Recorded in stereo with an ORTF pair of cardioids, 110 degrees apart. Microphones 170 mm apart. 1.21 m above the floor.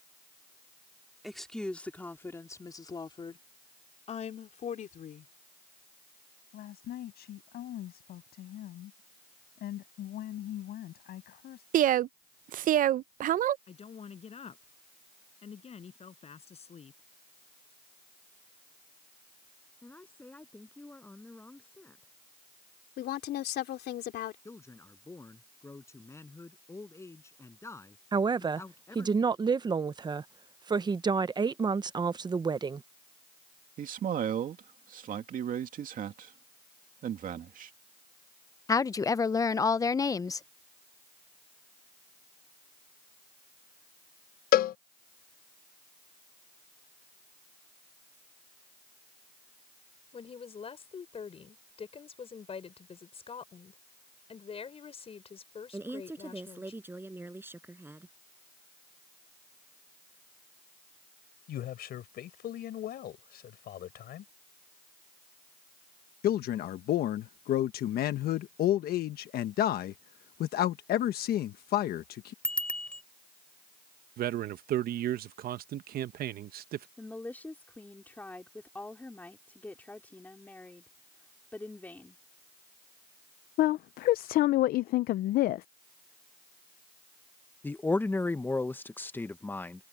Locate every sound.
1.2 s a woman speaking: straight ahead; by 5.3 s 50° left
6.5 s a woman speaking: 65° left
11.7 s a woman speaking: 55° right
13.7 s a woman speaking: 35° left
19.8 s a woman speaking: 10° left
23.0 s a woman speaking: 70° left
24.4 s a man speaking: 15° left
28.1 s a man speaking: 25° right
33.8 s a man speaking: 55° right
38.7 s a woman speaking: 20° left
44.5 s a cowbell: 60° left
50.1 s a woman speaking: 35° left
55.7 s a woman speaking: 10° right
61.5 s a man speaking: 65° left
66.2 s a man speaking: 65° left
72.4 s a bicycle bell: 5° left
74.2 s a man speaking: 60° right
77.0 s a woman speaking: 10° left
83.6 s a woman speaking: 65° left
87.6 s a man speaking: 10° left